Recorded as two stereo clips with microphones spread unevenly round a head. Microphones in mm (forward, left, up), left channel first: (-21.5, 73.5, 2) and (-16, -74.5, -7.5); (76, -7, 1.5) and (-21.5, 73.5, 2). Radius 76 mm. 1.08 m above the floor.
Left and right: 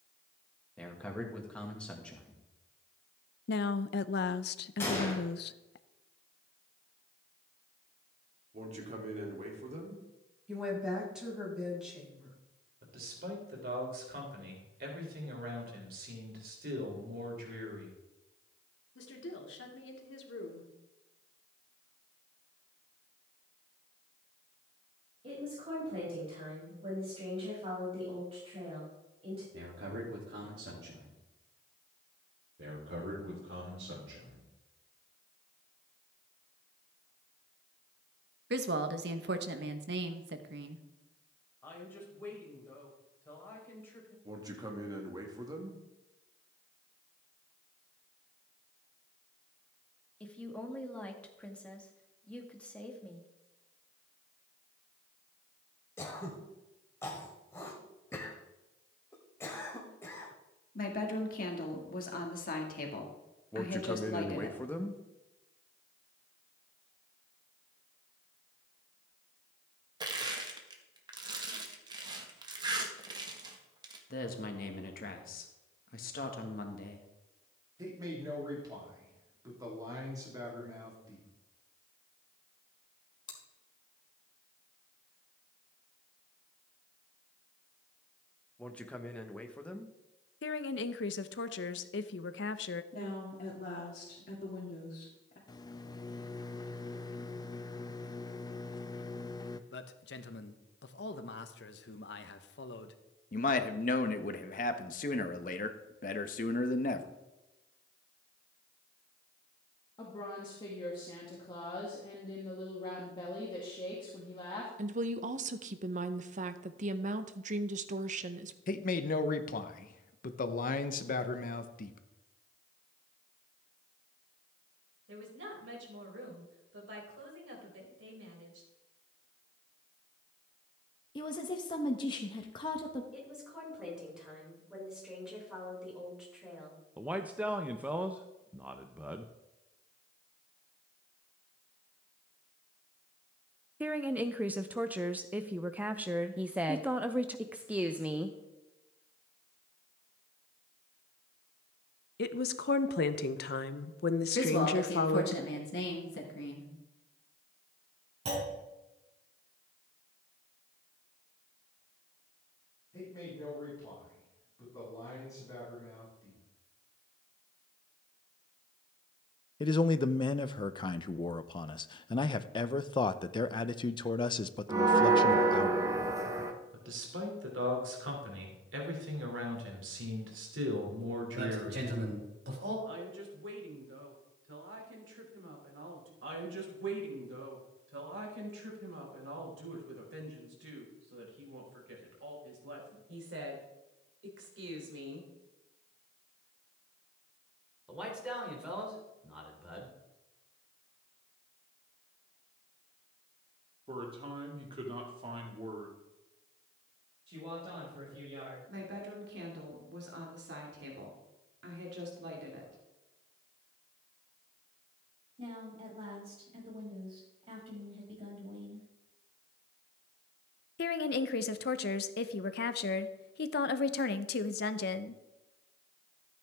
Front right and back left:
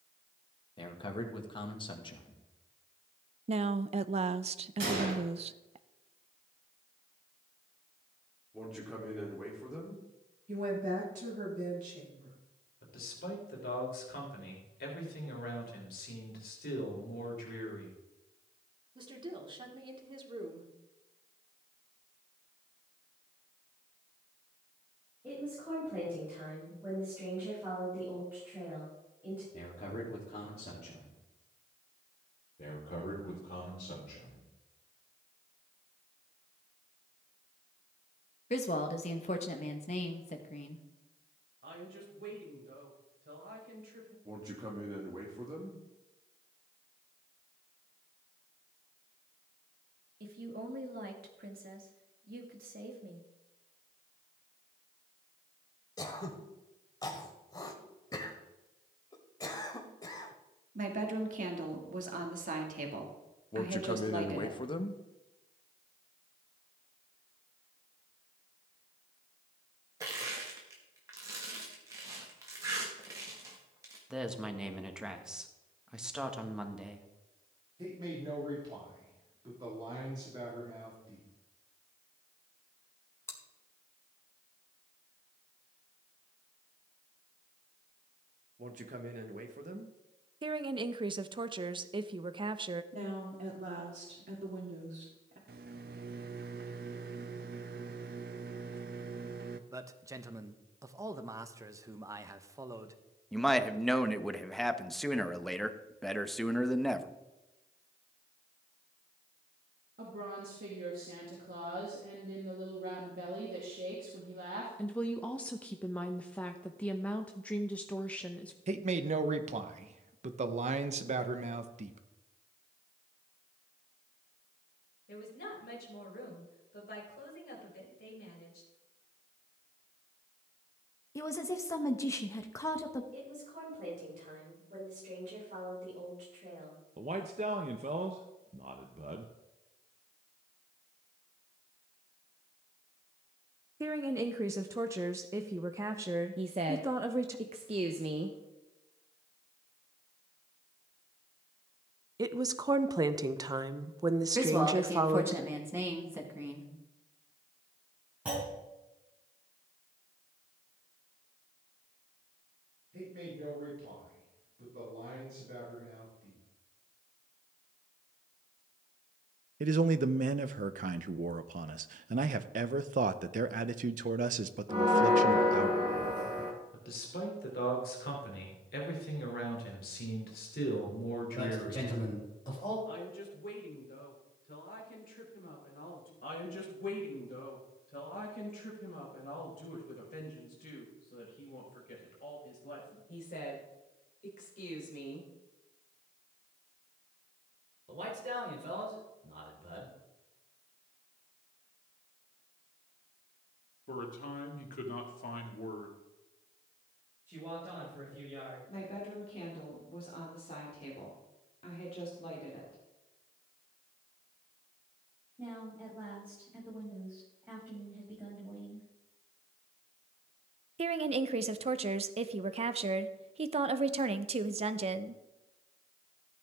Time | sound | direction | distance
0.8 | a man speaking | 5° left | 1.8 m
3.5 | a woman speaking | 105° left | 0.6 m
4.8 | a gunshot | 165° left | 4.5 m
8.5 | a man speaking | 135° right | 3 m
10.5 | a woman speaking | 175° right | 6 m
12.8 | a man speaking | 55° right | 3 m
18.9 | a woman speaking | 90° left | 2.5 m
25.2 | a woman speaking | 140° right | 6.5 m
29.5 | a man speaking | 95° right | 3 m
32.6 | a man speaking | 85° right | 3.5 m
38.5 | a woman speaking | 90° right | 1.1 m
41.6 | a woman speaking | 170° left | 4 m
44.2 | a man speaking | 150° right | 1.9 m
50.2 | a woman speaking | 175° left | 1.8 m
56.0 | throat clearing | 20° left | 1.6 m
60.8 | a woman speaking | 125° left | 2 m
63.5 | a man speaking | 10° left | 1.0 m
70.0 | crushing | 150° right | 1.6 m
74.1 | a woman speaking | 55° left | 1.6 m
77.8 | a man speaking | 155° right | 3 m
83.3 | chewing | 30° left | 1.8 m
88.6 | a man speaking | 175° left | 1.1 m
90.4 | a woman speaking | 90° left | 0.8 m
92.9 | a woman speaking | 130° left | 3 m
95.5 | a microwave | 155° left | 0.6 m
99.7 | a man speaking | 75° left | 1.0 m
103.3 | a man speaking | 50° left | 0.9 m
110.0 | a woman speaking | 155° left | 2 m
114.8 | a woman speaking | 120° right | 0.8 m
118.7 | a man speaking | 120° left | 0.9 m
125.1 | a woman speaking | 70° right | 4 m
131.2 | a woman speaking | 30° left | 1.0 m
133.1 | a woman speaking | 175° right | 5.5 m
137.0 | a man speaking | 170° right | 0.6 m
143.8 | a woman speaking | 160° right | 0.5 m
146.4 | a woman speaking | 170° right | 0.6 m
152.2 | a woman speaking | 80° left | 0.8 m
154.3 | a woman speaking | 70° left | 1.8 m
158.2 | a clunk | 135° right | 5.5 m
162.9 | a man speaking | 160° left | 6.5 m
169.6 | a man speaking | 150° left | 0.5 m
174.7 | a bell | 155° right | 1.3 m
176.7 | a man speaking | 75° right | 2.5 m
181.3 | a man speaking | 105° right | 5.5 m
182.8 | a woman speaking | 80° right | 3 m
186.2 | a woman speaking | 85° right | 4.5 m
193.1 | a woman speaking | 85° right | 3.5 m
197.9 | a man speaking | 170° right | 3 m
203.9 | a man speaking | 30° right | 2 m
207.3 | a man speaking | 145° right | 5.5 m
208.7 | a woman speaking | 100° right | 2.5 m
215.4 | a woman speaking | 140° right | 6 m
220.8 | a woman speaking | 105° left | 0.8 m